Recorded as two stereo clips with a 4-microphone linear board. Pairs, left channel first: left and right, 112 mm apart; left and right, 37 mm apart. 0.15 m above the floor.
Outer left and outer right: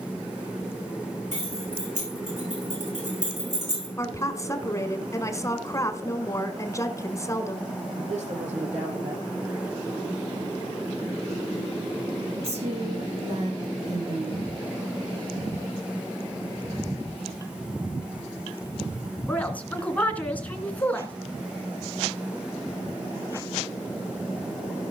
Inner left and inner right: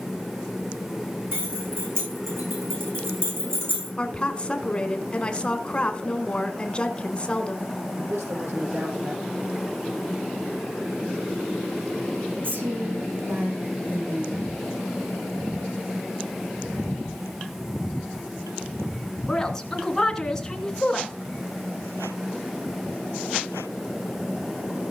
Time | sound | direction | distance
1.3 | keys jangling | 85° right | 7.5 m
4.0 | a woman speaking | 25° left (ahead or behind) | 1.2 m
8.0 | a man speaking | 70° right (ahead or behind) | 5 m
12.4 | a woman speaking | 65° right (ahead or behind) | 8 m
19.3 | a woman speaking | 15° left (ahead or behind) | 2 m